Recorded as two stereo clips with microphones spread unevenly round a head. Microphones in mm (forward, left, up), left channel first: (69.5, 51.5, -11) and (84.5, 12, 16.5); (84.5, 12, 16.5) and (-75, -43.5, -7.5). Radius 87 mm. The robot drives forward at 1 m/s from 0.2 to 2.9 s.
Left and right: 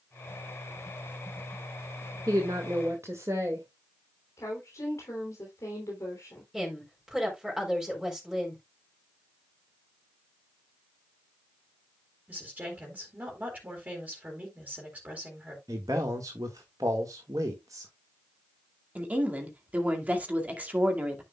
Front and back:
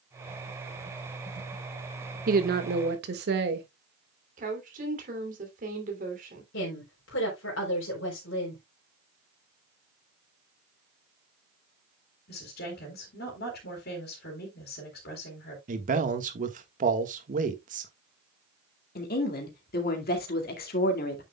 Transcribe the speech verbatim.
He did not know what to say. Couched in terms of feigned devotion. Him put up for others at West Lynne. Missus Jenkins, not much more famous for meekness in expressing her a balance with false weights. In England, they were invested with extraordinary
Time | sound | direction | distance
2.3 | a woman speaking | 125° right | 1.3 m
4.4 | a woman speaking | 150° left | 3 m
6.5 | a woman speaking | 15° left | 3.5 m
12.3 | a woman speaking | 10° right | 3.5 m
15.7 | a man speaking | 120° right | 1.6 m
18.9 | a woman speaking | 15° right | 2 m